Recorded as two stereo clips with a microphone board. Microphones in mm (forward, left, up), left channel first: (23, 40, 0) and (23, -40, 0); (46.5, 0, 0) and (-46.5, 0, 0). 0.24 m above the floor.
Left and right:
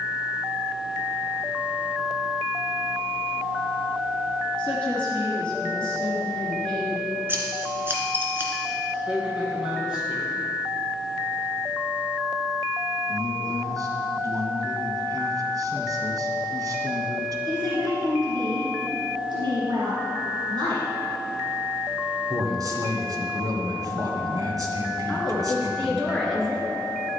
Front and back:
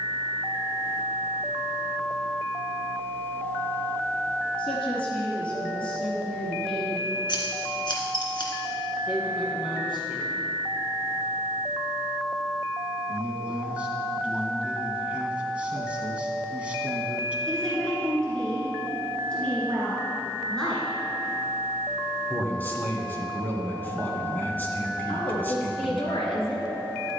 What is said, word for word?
such as he is with us every day. Open the command of spirit. In the last blinded and half senseless, he staggered. It is a great thing to be, to be, well, alive. Horde enslavers and gorilla men fought in a mad stampede. Oh, it's Theodora, is it?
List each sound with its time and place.
4.6 s a woman speaking: 15° left, 3 m
7.3 s scissors: 30° right, 2.5 m
9.1 s a man speaking: 15° right, 2.5 m
13.1 s a man speaking: 105° right, 2 m
17.5 s a woman speaking: 80° right, 2.5 m
22.3 s a man speaking: 65° right, 2 m
25.1 s a woman speaking: 5° left, 3 m